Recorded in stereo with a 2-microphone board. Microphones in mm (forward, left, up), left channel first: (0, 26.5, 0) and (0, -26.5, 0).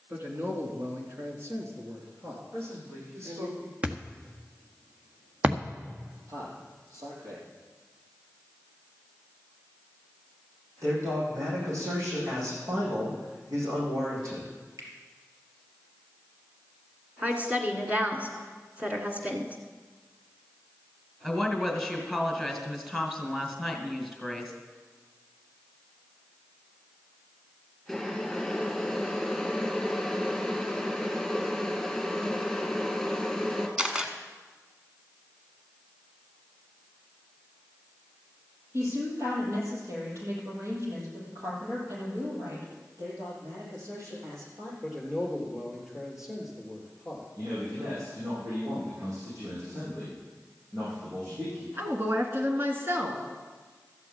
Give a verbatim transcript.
Such a noble dwelling transcends the work taught. Presently he spoke. Ah, sacre. Their dogmatic assertion as final is unwarranted. Hard study, no doubt, said her husband. I wonder whether she apologized to Miss Thompson last night, mused Grace. He soon found it necessary to make arrangements with the carpenter and a wheelwright. Their dogmatic assertion as fun. Such a noble dwelling transcends the word taught. You know, the Knesset do not really want the Constituent Assembly. Not the Bolsheviki. I will go after them myself.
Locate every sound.
0.1 s a man speaking: 45° right (ahead or behind), 2 m; by 3.5 s 55° right (ahead or behind), 3.5 m
2.5 s a woman speaking: 55° right (ahead or behind), 7 m
3.8 s a thud: 25° right (ahead or behind), 1.7 m
6.3 s a man speaking: 75° right (ahead or behind), 4 m
10.8 s a man speaking: 65° right (ahead or behind), 7 m
14.8 s a finger snap: 70° right (ahead or behind), 3.5 m
17.2 s a woman speaking: 25° right (ahead or behind), 1.6 m
21.2 s a woman speaking: 5° right (ahead or behind), 2 m
27.9 s boiling: 5° left (ahead or behind), 2.0 m
33.8 s a camera shutter: 15° right (ahead or behind), 0.9 m
38.7 s a woman speaking: 60° right (ahead or behind), 5.5 m
43.0 s a man speaking: 65° right (ahead or behind), 6.5 m
44.8 s a man speaking: 10° right (ahead or behind), 3 m
47.4 s a man speaking: 60° right (ahead or behind), 6.5 m
51.8 s a woman speaking: 40° right (ahead or behind), 1.8 m